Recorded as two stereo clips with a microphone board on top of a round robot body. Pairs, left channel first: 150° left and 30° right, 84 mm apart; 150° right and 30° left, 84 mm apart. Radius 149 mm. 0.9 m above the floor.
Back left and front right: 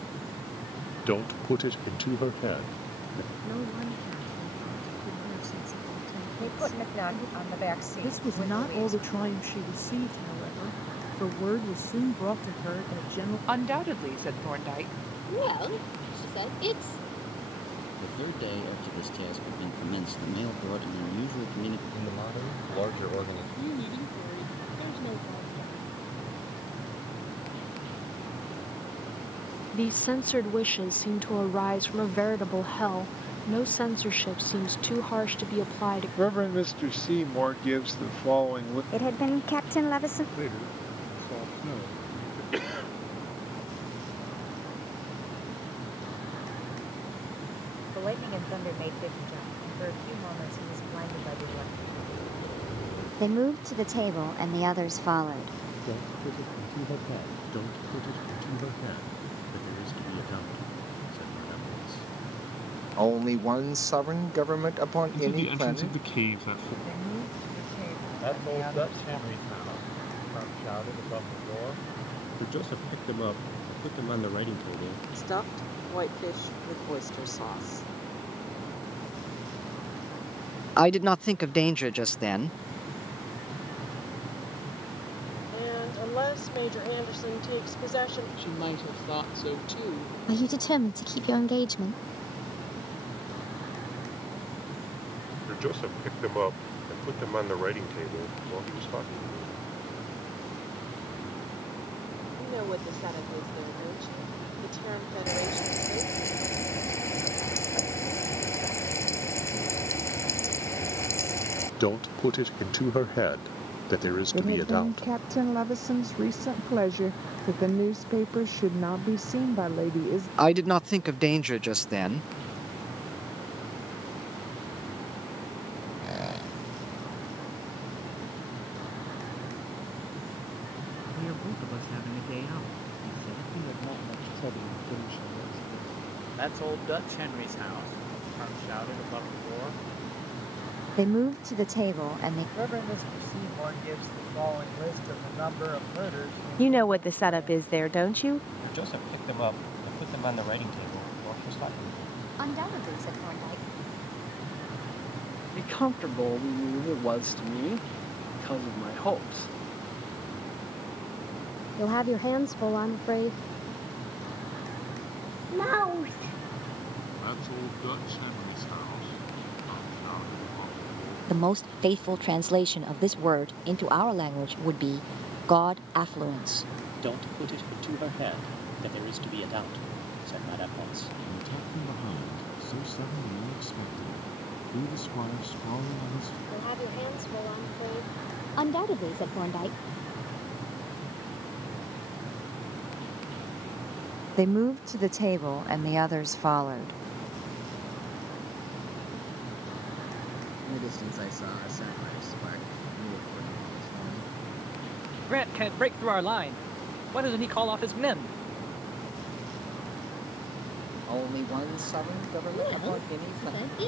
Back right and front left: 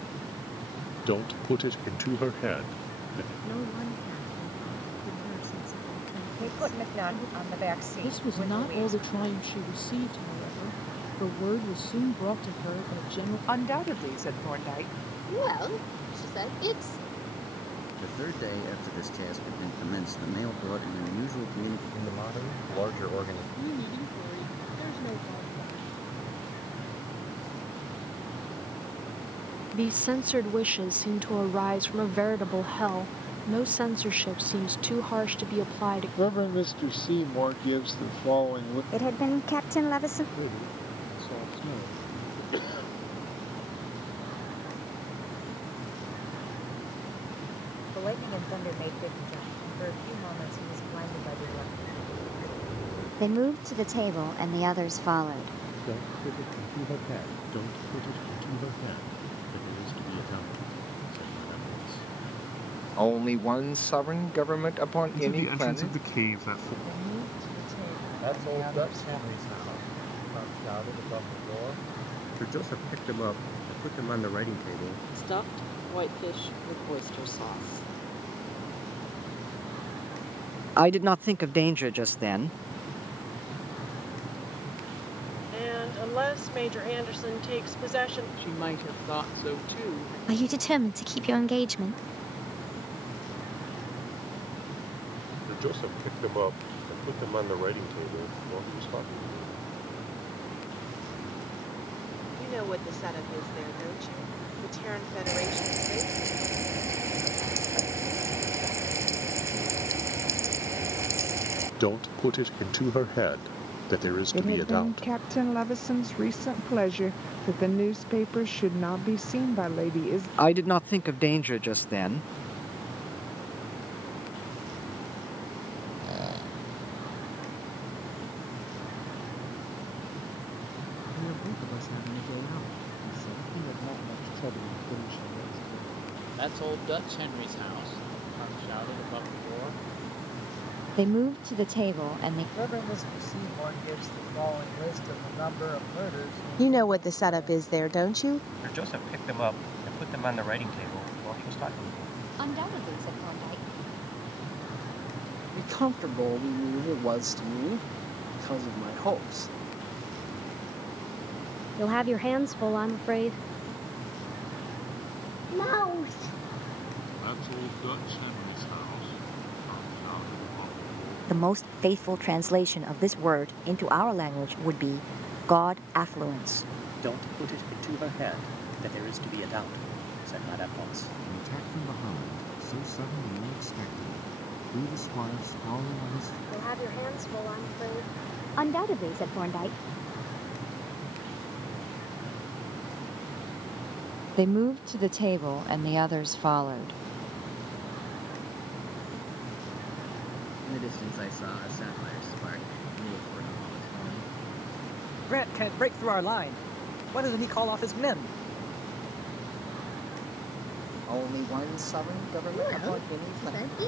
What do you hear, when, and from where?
1.1 s a man speaking: 135° right; by 3.3 s 110° left
3.4 s a woman speaking: 85° right
6.4 s a woman speaking: 90° left
8.0 s a woman speaking: 145° right
13.5 s a woman speaking: 100° right
15.3 s a woman speaking: 170° left
18.0 s a man speaking: 160° left
21.9 s a man speaking: 165° left
23.6 s a woman speaking: 170° left
29.7 s a woman speaking: 90° left
36.2 s a man speaking: 130° right
38.9 s a woman speaking: 170° right
40.4 s a man speaking: 145° right
42.5 s a cough: 115° right
48.0 s a woman speaking: 90° right
51.0 s a sliding door: 150° left
53.2 s a woman speaking: straight ahead
55.9 s a man speaking: 145° left
57.5 s a man speaking: 175° right
63.0 s a man speaking: 75° right
65.1 s a man speaking: 155° left
66.8 s a woman speaking: 75° left
68.2 s a man speaking: 80° left
72.4 s a man speaking: 160° left
75.2 s a woman speaking: 160° right
80.8 s a man speaking: 80° left
85.5 s a woman speaking: 110° left
88.4 s a woman speaking: 140° left
90.3 s a woman speaking: 115° left
95.5 s a man speaking: 50° left
102.4 s a woman speaking: 60° right
105.3 s frying: 90° left
111.8 s a man speaking: 175° right
114.3 s a woman speaking: 65° right
120.4 s a man speaking: 105° right
126.0 s a squeak: 60° left
131.2 s a man speaking: 105° right
133.5 s a man speaking: straight behind
136.3 s a man speaking: 30° left
141.0 s a woman speaking: 15° left
142.6 s a man speaking: 95° right
146.6 s a woman speaking: 150° right
148.6 s a man speaking: 135° left
152.4 s a woman speaking: 20° left
155.6 s a man speaking: 75° left
161.8 s a woman speaking: 120° left
165.5 s a child speaking: 100° right
167.2 s a man speaking: 175° right
171.3 s a woman speaking: 30° right
177.0 s a man speaking: 25° right
181.2 s a man speaking: 155° left
186.5 s a woman speaking: 160° left
188.6 s a woman speaking: 150° left
194.4 s a woman speaking: 20° left
200.6 s a man speaking: 75° right
205.3 s a man speaking: 100° right
211.1 s a man speaking: 10° right
212.5 s a woman speaking: 160° left